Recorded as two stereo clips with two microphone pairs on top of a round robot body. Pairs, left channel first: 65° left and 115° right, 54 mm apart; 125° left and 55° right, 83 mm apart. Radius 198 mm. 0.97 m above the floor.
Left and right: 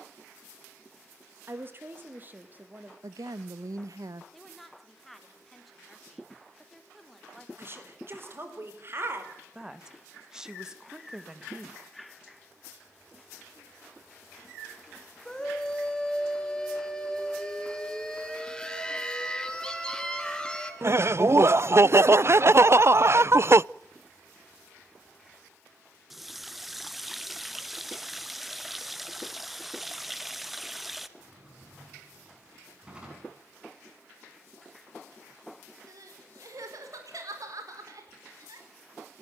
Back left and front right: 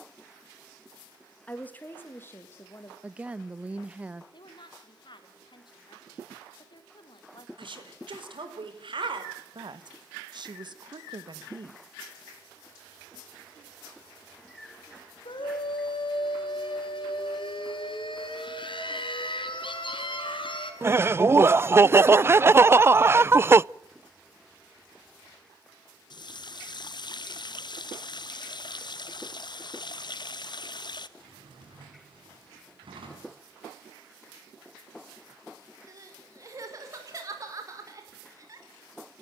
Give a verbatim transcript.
I was tracing the shapes of one of... Again, the lean hair. They were not to be had in detention, but their equivalent was... I should just hope we had. But she was quicker than he.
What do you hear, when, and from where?
1.5 s a woman speaking: 160° right, 1.9 m; by 2.9 s 175° right, 3 m
3.0 s a woman speaking: 130° right, 1.0 m
4.3 s a woman speaking: 155° left, 3.5 m
7.6 s a woman speaking: 65° right, 4.5 m
9.5 s a woman speaking: 35° right, 1.9 m
15.2 s a scream: 140° left, 4.5 m
20.8 s laughter: 100° right, 0.6 m
26.1 s a running tap: 155° left, 0.9 m
31.2 s a drawer: 40° right, 7.5 m
35.9 s crying: 100° right, 4.5 m